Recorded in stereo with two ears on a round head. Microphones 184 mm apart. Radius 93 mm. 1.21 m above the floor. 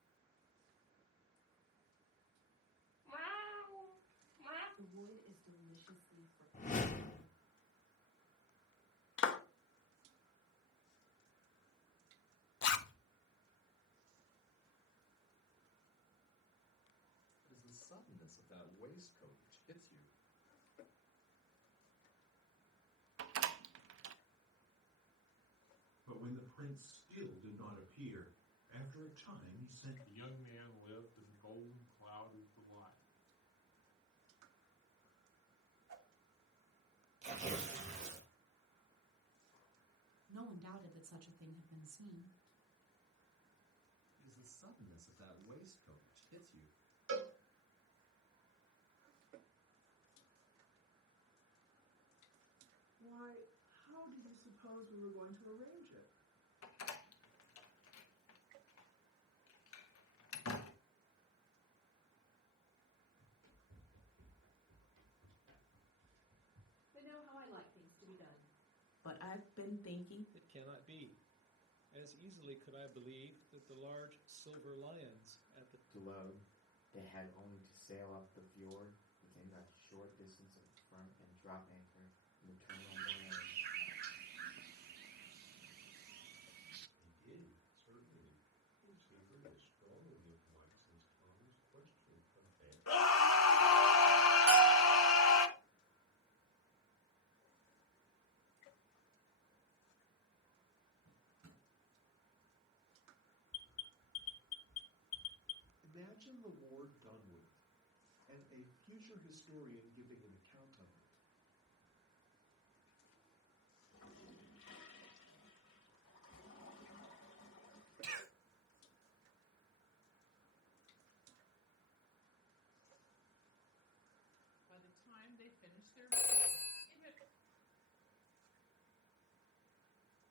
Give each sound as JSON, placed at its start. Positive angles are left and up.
{"t": 3.0, "sound": "a cat meowing", "side_deg": 10, "distance_m": 1.8}
{"t": 4.8, "sound": "a woman speaking", "side_deg": -60, "distance_m": 4.0}
{"t": 6.5, "sound": "a whoosh", "side_deg": 35, "distance_m": 0.9}
{"t": 9.2, "sound": "a clap", "side_deg": 65, "distance_m": 0.9}
{"t": 12.6, "sound": "a zipper", "side_deg": 55, "distance_m": 0.7}
{"t": 17.4, "sound": "a man speaking", "side_deg": 40, "distance_m": 2.5}
{"t": 23.2, "sound": "a door slam", "side_deg": -65, "distance_m": 0.6}
{"t": 26.1, "sound": "a man speaking", "side_deg": -80, "distance_m": 4.5}
{"t": 30.1, "sound": "a man speaking", "side_deg": 70, "distance_m": 1.7}
{"t": 35.9, "sound": "a whoosh", "side_deg": -70, "distance_m": 0.9}
{"t": 37.2, "sound": "tearing paper", "side_deg": -35, "distance_m": 2.0}
{"t": 40.3, "sound": "a woman speaking", "side_deg": -85, "distance_m": 2.5}
{"t": 44.2, "sound": "a man speaking", "side_deg": -75, "distance_m": 2.5}
{"t": 47.1, "sound": "a cowbell", "side_deg": -70, "distance_m": 1.7}
{"t": 53.0, "sound": "a woman speaking", "side_deg": -80, "distance_m": 3.5}
{"t": 56.6, "sound": "a door slam", "side_deg": 65, "distance_m": 0.8}
{"t": 63.2, "sound": "running footsteps", "side_deg": -55, "distance_m": 5.5}
{"t": 66.9, "sound": "a woman speaking", "side_deg": -15, "distance_m": 4.0}
{"t": 69.0, "sound": "a woman speaking", "side_deg": 70, "distance_m": 1.6}
{"t": 70.3, "sound": "a man speaking", "side_deg": -30, "distance_m": 0.9}
{"t": 75.9, "sound": "a man speaking", "side_deg": 40, "distance_m": 1.7}
{"t": 82.7, "sound": "a bird", "side_deg": -50, "distance_m": 0.6}
{"t": 87.0, "sound": "a man speaking", "side_deg": -30, "distance_m": 5.0}
{"t": 92.9, "sound": "a scream", "side_deg": 70, "distance_m": 1.1}
{"t": 94.5, "sound": "a bell", "side_deg": -55, "distance_m": 6.0}
{"t": 101.0, "sound": "a drawer", "side_deg": -70, "distance_m": 4.5}
{"t": 103.5, "sound": "an alarm", "side_deg": 85, "distance_m": 1.6}
{"t": 105.8, "sound": "a man speaking", "side_deg": -20, "distance_m": 2.5}
{"t": 111.7, "sound": "a toilet flushing", "side_deg": 65, "distance_m": 1.7}
{"t": 118.0, "sound": "a cough", "side_deg": -80, "distance_m": 2.5}
{"t": 124.7, "sound": "a woman speaking", "side_deg": 40, "distance_m": 2.0}
{"t": 126.1, "sound": "a phone ringing", "side_deg": 10, "distance_m": 0.6}